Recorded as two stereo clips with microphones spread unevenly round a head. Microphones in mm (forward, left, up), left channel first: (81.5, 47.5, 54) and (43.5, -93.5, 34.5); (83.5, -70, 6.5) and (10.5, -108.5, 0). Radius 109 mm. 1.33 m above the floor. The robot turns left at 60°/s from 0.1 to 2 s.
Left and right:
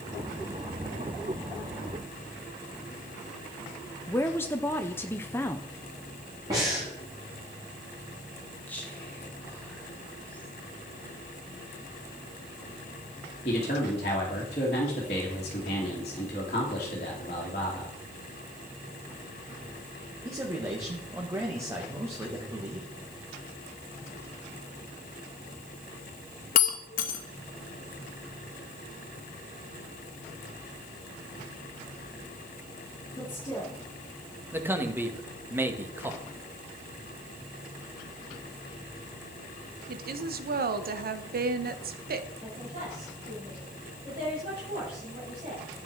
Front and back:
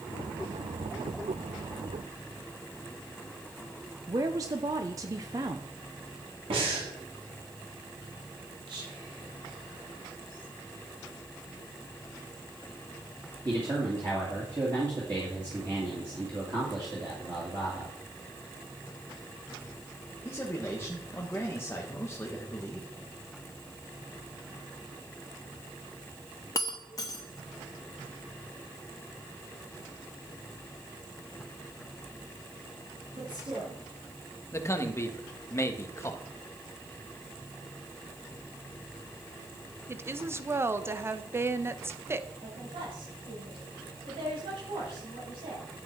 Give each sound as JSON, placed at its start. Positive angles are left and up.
{"t": 4.1, "sound": "a woman speaking", "azimuth_deg": 155, "distance_m": 0.8}
{"t": 6.5, "sound": "breathing", "azimuth_deg": -175, "distance_m": 4.0}
{"t": 8.7, "sound": "whispering", "azimuth_deg": 160, "distance_m": 1.4}
{"t": 13.4, "sound": "a man speaking", "azimuth_deg": 135, "distance_m": 2.0}
{"t": 20.2, "sound": "a man speaking", "azimuth_deg": -35, "distance_m": 2.0}
{"t": 26.6, "sound": "breaking glass", "azimuth_deg": 80, "distance_m": 0.9}
{"t": 33.1, "sound": "a woman speaking", "azimuth_deg": 145, "distance_m": 3.5}
{"t": 34.5, "sound": "a man speaking", "azimuth_deg": -30, "distance_m": 1.7}
{"t": 39.9, "sound": "a woman speaking", "azimuth_deg": -90, "distance_m": 1.2}
{"t": 42.4, "sound": "a woman speaking", "azimuth_deg": -175, "distance_m": 7.0}